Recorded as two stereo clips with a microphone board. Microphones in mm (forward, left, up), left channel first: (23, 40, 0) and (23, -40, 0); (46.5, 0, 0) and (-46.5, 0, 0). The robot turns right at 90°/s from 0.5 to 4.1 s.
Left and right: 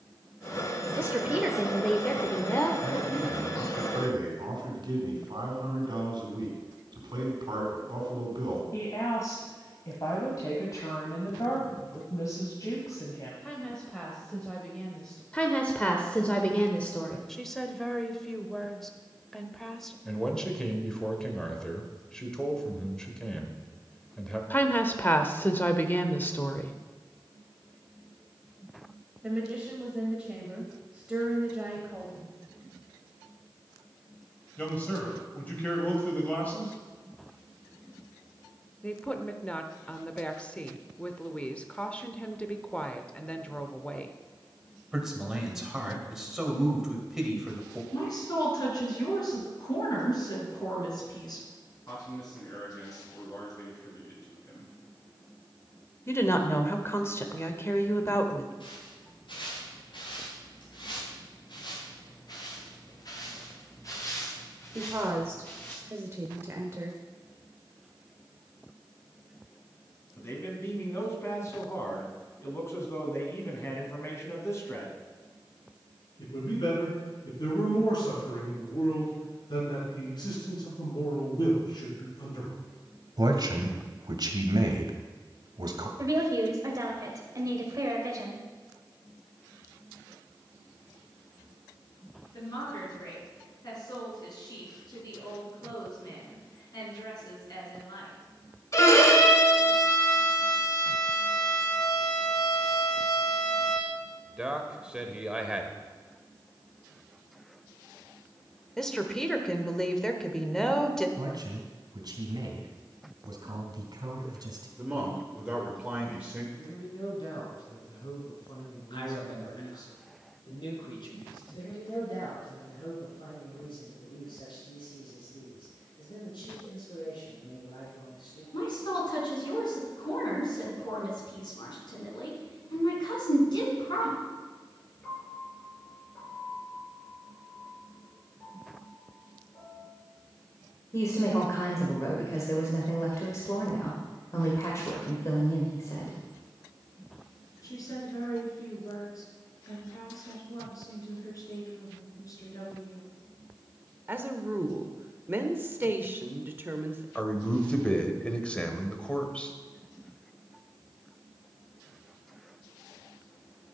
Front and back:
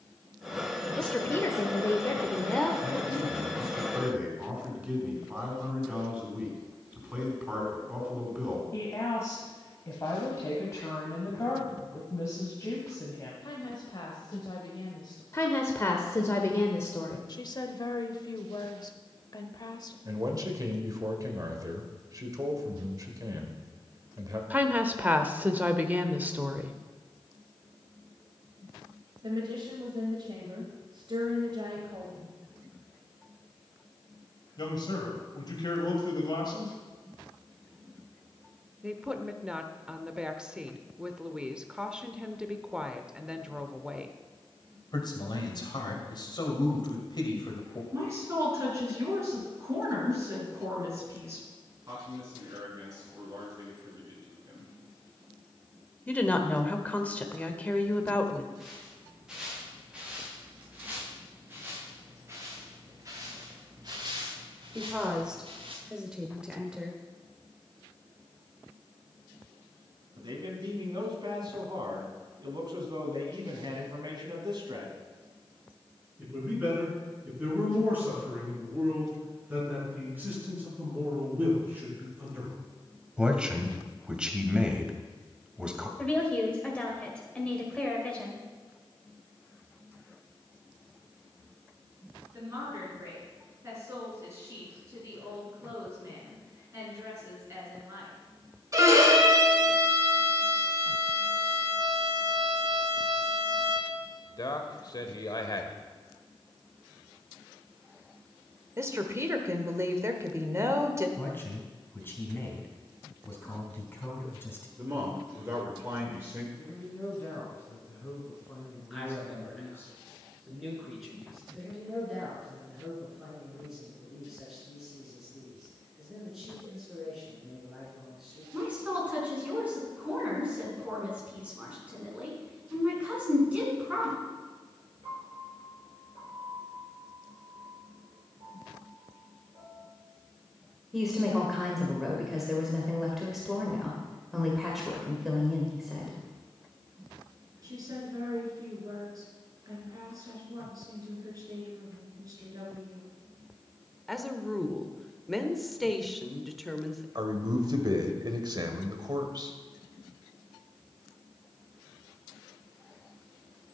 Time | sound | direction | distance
1.0 | a woman speaking | 75° right | 0.9 m
2.8 | a man speaking | 140° left | 3.5 m
8.7 | a woman speaking | 55° left | 1.9 m
13.4 | a woman speaking | 10° left | 1.5 m
15.3 | a woman speaking | 30° left | 0.9 m
17.3 | a woman speaking | 5° left | 1.2 m
20.1 | a man speaking | 165° left | 1.5 m
24.5 | a woman speaking | 125° left | 0.9 m
29.2 | a woman speaking | 165° right | 1.6 m
34.6 | a man speaking | 25° left | 2 m
38.8 | a woman speaking | 120° left | 0.8 m
44.9 | a man speaking | 5° right | 2.5 m
47.9 | a woman speaking | 120° left | 5.5 m
51.9 | a man speaking | 130° left | 5.5 m
56.1 | a woman speaking | 65° left | 1.1 m
58.6 | footsteps | 95° left | 5 m
64.8 | a woman speaking | 105° right | 1.1 m
70.2 | a man speaking | 145° left | 3 m
76.2 | a man speaking | 110° left | 5.5 m
83.2 | a man speaking | 100° right | 1.7 m
86.0 | a woman speaking | 75° right | 1.8 m
92.3 | a woman speaking | 120° left | 6 m
98.7 | a violin | 135° left | 1.6 m
104.4 | a man speaking | 15° right | 1.3 m
108.8 | a woman speaking | 165° left | 1.1 m
111.2 | a man speaking | 65° right | 2.5 m
114.8 | a man speaking | 150° right | 1.5 m
116.6 | a man speaking | 65° left | 4 m
118.9 | a man speaking | 90° left | 5 m
121.5 | a man speaking | 95° left | 4.5 m
128.5 | a woman speaking | 105° left | 4.5 m
135.0 | a piano | 150° left | 5 m
140.9 | a woman speaking | 95° left | 1.8 m
147.6 | a woman speaking | 135° left | 4.5 m
154.1 | a woman speaking | 90° right | 0.9 m
157.2 | a man speaking | 160° left | 1.3 m